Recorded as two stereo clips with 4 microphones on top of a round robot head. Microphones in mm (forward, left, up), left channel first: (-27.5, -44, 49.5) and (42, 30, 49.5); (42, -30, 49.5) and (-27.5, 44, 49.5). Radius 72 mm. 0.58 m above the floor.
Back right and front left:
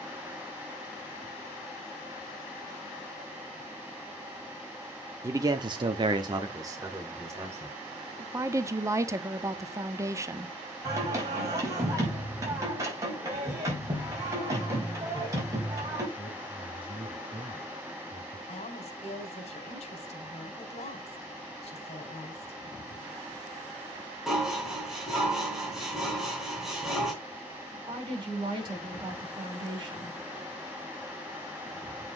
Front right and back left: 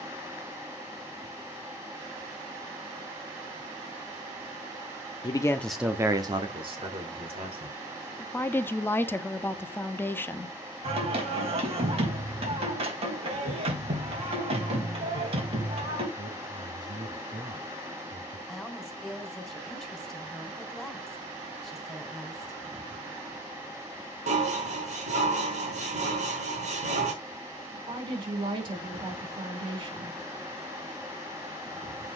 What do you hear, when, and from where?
5.2 s a man speaking: 15° right, 0.9 m; by 7.8 s 110° left, 3 m
8.2 s a woman speaking: 5° left, 1.0 m
10.8 s singing: 105° left, 4.5 m
16.2 s a man speaking: 90° left, 5 m
18.5 s a woman speaking: 135° right, 2.5 m
24.3 s dishes clattering: 130° left, 3 m
27.7 s a woman speaking: 95° left, 5 m